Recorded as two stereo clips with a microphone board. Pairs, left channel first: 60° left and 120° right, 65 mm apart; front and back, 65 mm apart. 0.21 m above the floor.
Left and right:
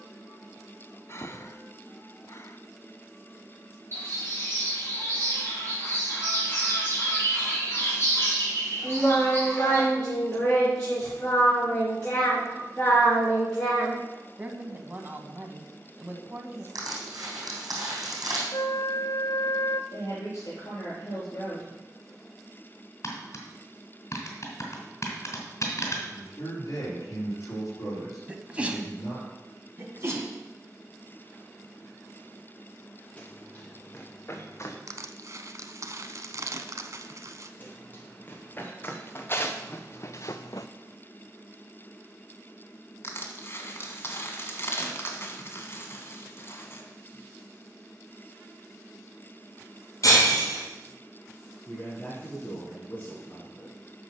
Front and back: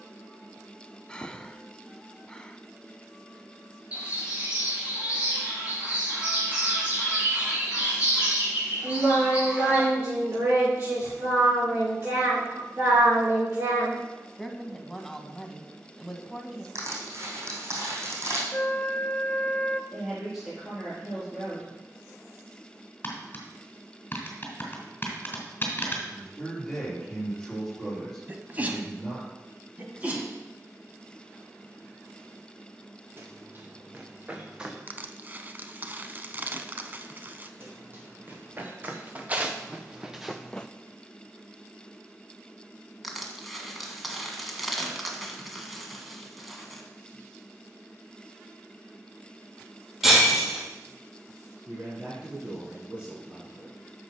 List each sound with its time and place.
1.1 s breathing: 70° left, 0.6 m
3.9 s a bird: 115° left, 4.5 m
8.8 s singing: 125° left, 5.5 m
14.4 s a woman speaking: 85° right, 1.2 m
16.8 s crushing: 135° right, 3.5 m
18.5 s a flute: 65° left, 0.5 m
19.9 s a woman speaking: 100° left, 4.5 m
23.0 s tapping: 50° left, 2.5 m
26.1 s a man speaking: 85° left, 4.5 m
28.3 s a sneeze: 165° right, 1.0 m
29.8 s a sneeze: 130° right, 1.9 m
33.2 s running footsteps: 130° left, 2 m; by 34.8 s 105° left, 1.8 m
34.9 s crushing: 125° right, 0.7 m
37.6 s running footsteps: 125° left, 3 m; by 40.7 s 70° left, 0.6 m
43.0 s crushing: 90° left, 1.5 m
50.0 s breaking glass: 95° left, 3 m
51.7 s a man speaking: 120° left, 2 m